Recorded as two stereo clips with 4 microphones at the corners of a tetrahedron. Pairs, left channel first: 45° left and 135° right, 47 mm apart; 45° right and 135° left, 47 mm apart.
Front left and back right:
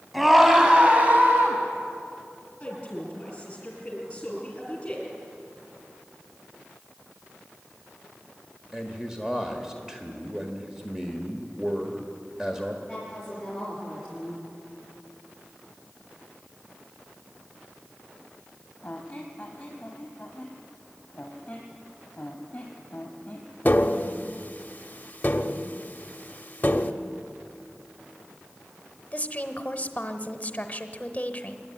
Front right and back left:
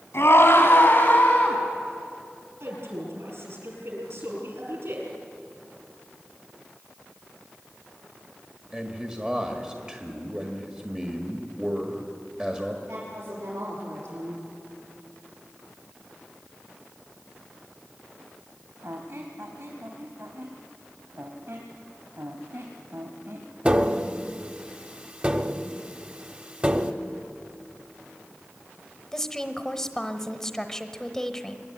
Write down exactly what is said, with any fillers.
I told my sister Phyllis so the other day. And his eyes, too, and his mien were as our... That puzzled them all for a time. This dream corresponds in its structure to a daydream.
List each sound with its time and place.
0.1 s a scream: 45° right, 2.5 m; by 1.6 s 100° right, 3 m
2.6 s a woman speaking: 115° left, 7 m
8.7 s a man speaking: 165° left, 1.6 m
12.8 s a woman speaking: 145° left, 6 m
18.8 s a squeak: 110° left, 3 m
23.6 s tapping: 80° left, 0.8 m
29.1 s a woman speaking: 25° left, 1.1 m